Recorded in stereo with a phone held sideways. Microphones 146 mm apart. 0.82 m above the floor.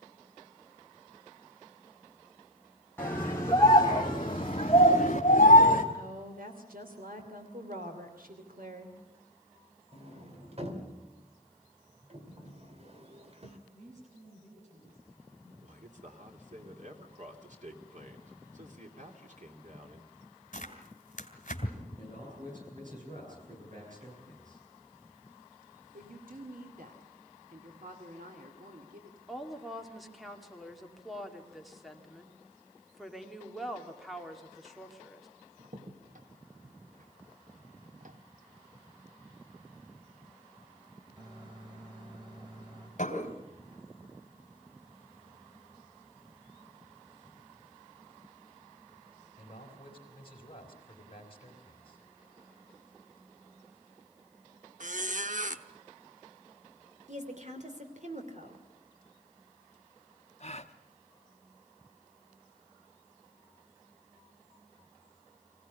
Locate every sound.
3.0 s a scream: 15° left (ahead or behind), 3 m; by 5.8 s 65° left (ahead or behind), 1.7 m
5.9 s a woman speaking: 75° right (ahead or behind), 3 m
9.9 s a sliding door: 45° right (ahead or behind), 2.5 m
13.7 s a woman speaking: 55° right (ahead or behind), 10 m
15.6 s a man speaking: 60° right (ahead or behind), 3 m
20.5 s tearing paper: 60° left (ahead or behind), 3 m
22.0 s a man speaking: 60° right (ahead or behind), 10 m
25.9 s a woman speaking: 70° right (ahead or behind), 2.5 m
29.3 s a woman speaking: centre (ahead or behind), 2.5 m
35.6 s a crack: 65° right (ahead or behind), 1.8 m
41.2 s a microwave: 30° right (ahead or behind), 4.5 m
43.0 s dishes clattering: 55° left (ahead or behind), 3.5 m
49.4 s a man speaking: 40° left (ahead or behind), 4.5 m
54.8 s a squeak: 60° right (ahead or behind), 0.9 m
57.1 s a woman speaking: 55° right (ahead or behind), 3 m
60.4 s a gasp: 45° left (ahead or behind), 0.9 m